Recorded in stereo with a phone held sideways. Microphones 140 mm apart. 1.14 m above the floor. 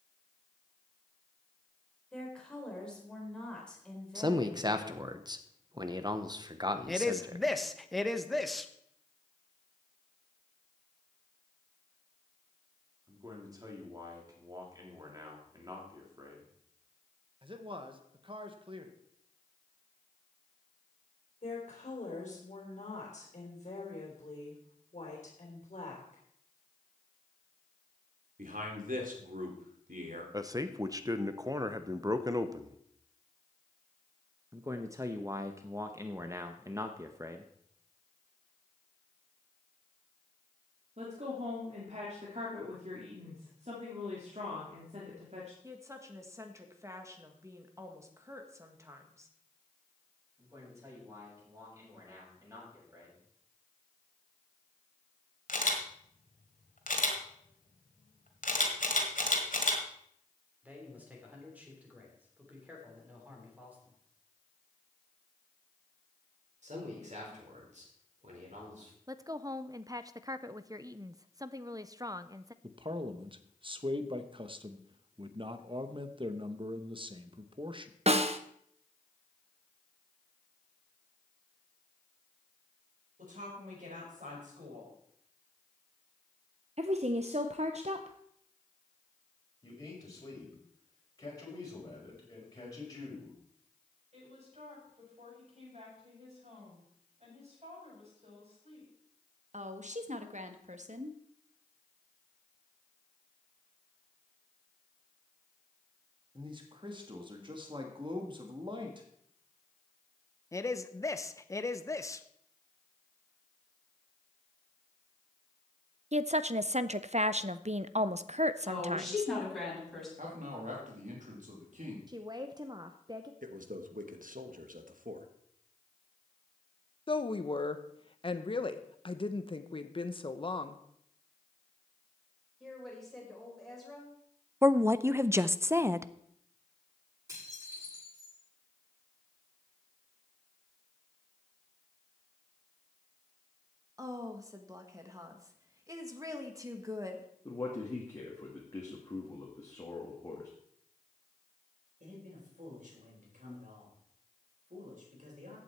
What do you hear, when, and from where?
2.1 s a woman speaking: 5° left (ahead or behind), 4 m
4.2 s a man speaking: 30° right (ahead or behind), 0.9 m
6.9 s a man speaking: centre (ahead or behind), 1.0 m
13.1 s a man speaking: 25° right (ahead or behind), 3 m
17.4 s a man speaking: 40° right (ahead or behind), 1.4 m
21.4 s a woman speaking: 50° left (ahead or behind), 3.5 m
28.4 s a man speaking: 75° right (ahead or behind), 2.5 m
30.3 s a man speaking: 25° right (ahead or behind), 0.8 m
34.5 s a man speaking: 20° right (ahead or behind), 0.7 m
41.0 s a woman speaking: 55° right (ahead or behind), 2.5 m
45.6 s a woman speaking: 20° right (ahead or behind), 1.7 m
50.4 s a man speaking: 20° right (ahead or behind), 8 m
55.5 s a camera shutter: 70° left (ahead or behind), 1.9 m
60.6 s a man speaking: 10° right (ahead or behind), 3.5 m
66.6 s a man speaking: 60° right (ahead or behind), 5 m
69.1 s a woman speaking: 25° right (ahead or behind), 0.5 m
72.6 s a man speaking: 40° right (ahead or behind), 0.9 m
78.1 s a snare drum: 50° right (ahead or behind), 0.8 m
83.2 s a woman speaking: 65° right (ahead or behind), 5 m
86.8 s a woman speaking: 50° right (ahead or behind), 0.7 m
89.6 s a man speaking: 25° left (ahead or behind), 6 m
94.1 s a woman speaking: 50° right (ahead or behind), 8.5 m
99.5 s a woman speaking: 60° right (ahead or behind), 1.3 m
106.3 s a man speaking: 35° right (ahead or behind), 1.5 m
110.5 s a man speaking: 20° left (ahead or behind), 0.8 m
116.1 s a woman speaking: 55° right (ahead or behind), 0.5 m
118.7 s a woman speaking: centre (ahead or behind), 7 m
120.2 s a man speaking: 65° right (ahead or behind), 2.5 m
122.1 s a woman speaking: 30° right (ahead or behind), 0.7 m
123.4 s a man speaking: 75° right (ahead or behind), 1.3 m
127.1 s a woman speaking: 40° left (ahead or behind), 0.9 m
132.6 s a woman speaking: centre (ahead or behind), 5.5 m
134.6 s a woman speaking: 20° right (ahead or behind), 0.5 m
137.3 s dishes clattering: 25° right (ahead or behind), 8.5 m
144.0 s a woman speaking: 25° right (ahead or behind), 1.7 m
147.4 s a man speaking: 25° left (ahead or behind), 1.9 m
152.0 s a man speaking: 65° right (ahead or behind), 5 m